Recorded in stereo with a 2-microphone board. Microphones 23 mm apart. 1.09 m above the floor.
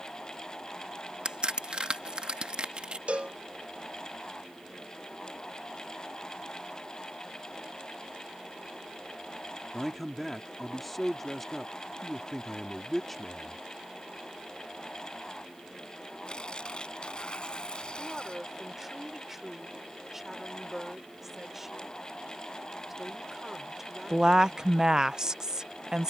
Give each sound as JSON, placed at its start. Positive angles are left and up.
{"t": 1.2, "sound": "a crack", "side_deg": -45}
{"t": 3.1, "sound": "a cowbell", "side_deg": -60}
{"t": 9.7, "sound": "a man speaking", "side_deg": 10}
{"t": 16.3, "sound": "tearing paper", "side_deg": 40}
{"t": 18.0, "sound": "a woman speaking", "side_deg": -10}
{"t": 24.1, "sound": "a woman speaking", "side_deg": -30}